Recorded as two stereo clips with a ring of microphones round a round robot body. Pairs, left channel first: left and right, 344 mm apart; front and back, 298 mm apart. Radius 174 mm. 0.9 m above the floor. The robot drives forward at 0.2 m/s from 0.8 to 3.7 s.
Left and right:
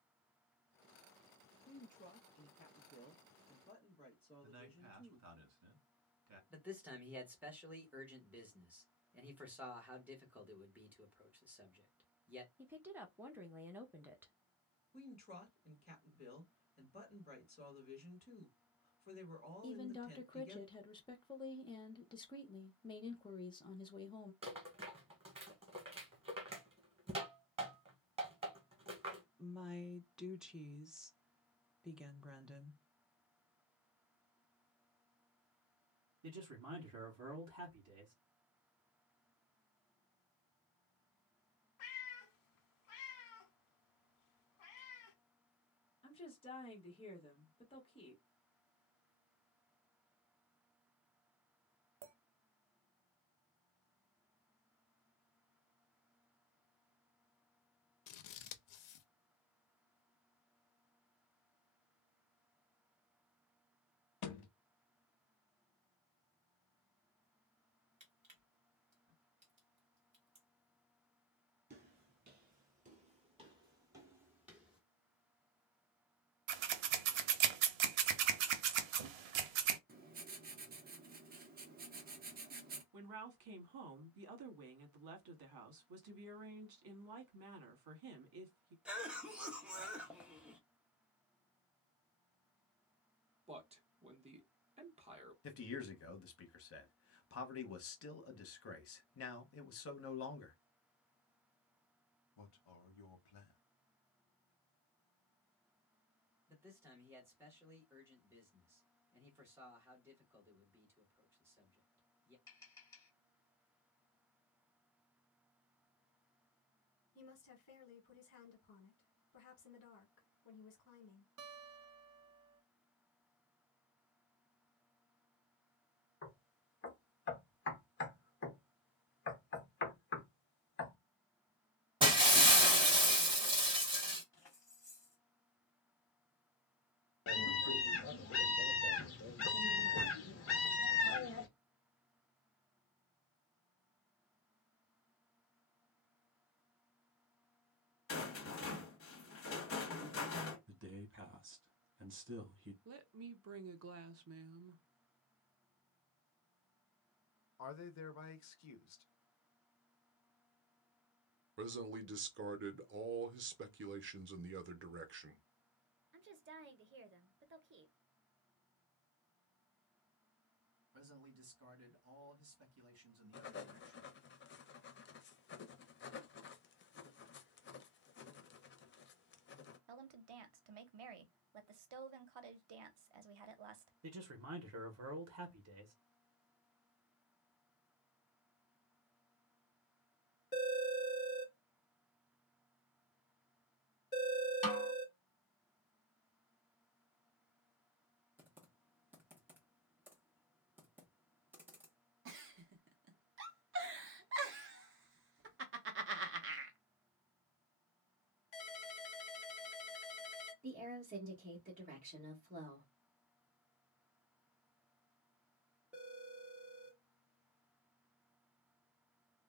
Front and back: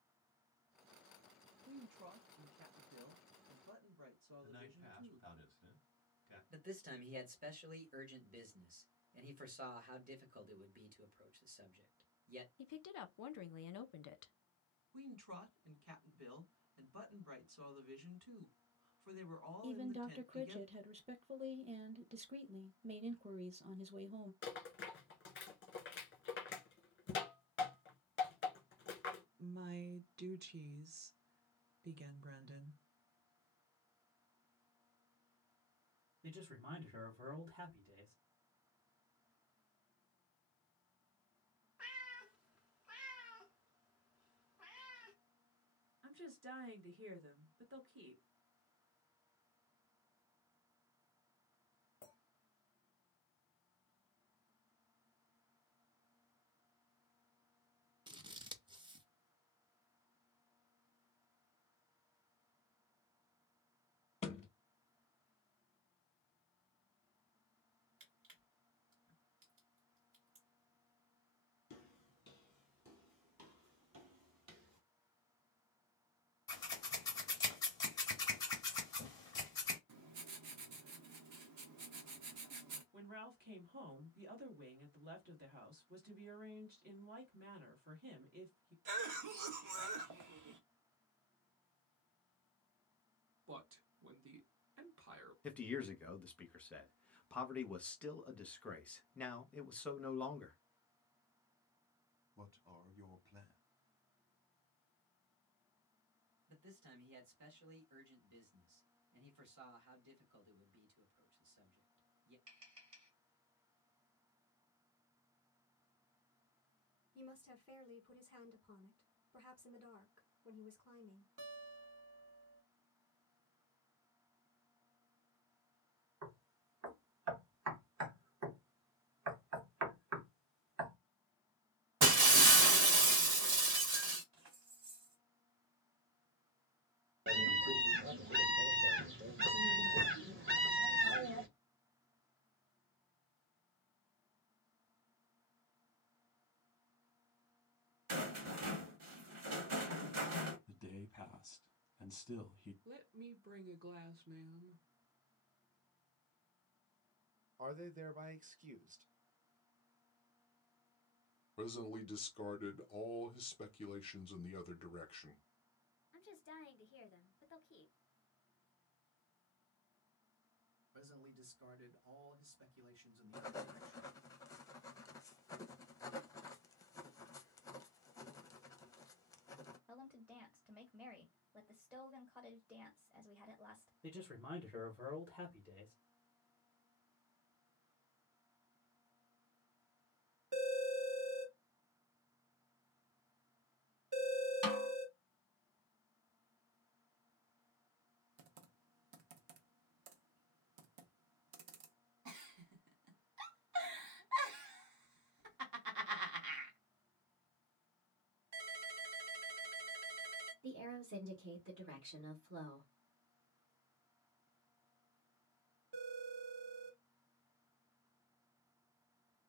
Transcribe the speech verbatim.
Queen trot and Captain Hill, and Button Bright saw the, the night passed without incident. Tap. But this time he had specially urgent business, and he foresaw how difficult it would be to approach the subject. Yet he picked it up wonderingly and opened it. Queen Trot and Captain Bill and Button Bright saw the vision too, for they were all Even in the Doctor tent Critchett together. Had respectfully and discreetly made inquiries on his way home. My duties, began Brandon. It just reminded her of her old happy days. I'm just dying to hear them, but they'll keep. When Ralph came home, the other wing at the left of the house was to be arranged in like manner for him if he... But when the Empire... Fifty years ago, the speaker said, poverty was still a disgrace. Now it was so no longer. What are your plans? But this time he had specially urgent business, and he foresaw how difficult it would be to approach the subject. Yep. He must have fairly put his hand upon it, perhaps in the dark, when he was climbing. The day passed, and still he... Let me bring a glass, ma'am. Are they thereby excused? Presently discarded all his speculations in the other direction. I'm just dying to hear them, but they'll keep. Presently discarded all his speculations in the other direction. Tell them to dance, to make merry. Let the stove and cottage dance as we had it last. It just reminded her of her old happy days. The arrows indicate the direction of flow.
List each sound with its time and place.
1.7 s a woman speaking: 145° left, 0.6 m; by 5.3 s 165° left, 0.9 m
4.4 s a man speaking: 130° right, 1.4 m
6.5 s a man speaking: 170° right, 0.9 m
12.6 s a woman speaking: 5° right, 0.5 m
14.9 s a woman speaking: 160° left, 1.6 m
19.6 s a woman speaking: 145° left, 0.6 m
24.4 s a rattle: 25° right, 0.9 m
29.4 s a woman speaking: 175° right, 0.5 m
36.2 s a man speaking: 120° right, 1.2 m
41.8 s a cat meowing: 95° left, 0.9 m
46.0 s a woman speaking: 160° left, 1.0 m
52.0 s a clink: 65° right, 0.6 m
58.1 s scissors: 105° left, 0.6 m
64.2 s a thud: 65° left, 0.6 m
68.0 s crushing: 160° right, 1.2 m
71.7 s footsteps: 45° right, 1.1 m; by 74.8 s straight behind, 1.4 m
76.5 s scissors: 80° right, 0.6 m
79.9 s writing: 155° right, 0.7 m
82.9 s a woman speaking: 115° right, 1.1 m
88.8 s a cough: 175° right, 0.9 m
93.5 s a man speaking: 155° right, 0.8 m
95.4 s a man speaking: 85° left, 0.8 m
102.4 s a man speaking: 100° left, 0.8 m
106.5 s a man speaking: 170° right, 1.2 m
112.5 s tapping: 170° left, 1.3 m
117.2 s a woman speaking: 100° left, 1.2 m
121.4 s a guitar: 140° right, 0.7 m
126.2 s knocking: 150° left, 1.0 m
132.0 s breaking glass: 165° right, 1.2 m
134.3 s keys jangling: 170° left, 1.4 m
137.3 s a scream: 135° left, 0.7 m
148.1 s a rattle: 145° left, 1.2 m
150.7 s a man speaking: 70° right, 1.0 m
152.8 s a woman speaking: 130° right, 0.5 m
157.6 s a man speaking: 120° left, 0.6 m
161.6 s a man speaking: 60° right, 0.5 m
166.1 s a woman speaking: 40° right, 0.6 m
170.9 s a man speaking: 135° right, 1.4 m
173.3 s writing: 70° left, 0.5 m
179.9 s a woman speaking: 95° right, 0.7 m
184.0 s a man speaking: 100° right, 0.7 m
190.5 s a phone ringing: 155° left, 0.9 m
194.6 s a snare drum: 155° left, 1.6 m
198.4 s typing on a keyboard: 175° right, 0.5 m
202.2 s a giggle: 145° right, 0.5 m
208.5 s a ringtone: 145° left, 1.2 m
210.6 s a woman speaking: 150° right, 1.1 m
215.9 s a phone ringing: 175° right, 0.8 m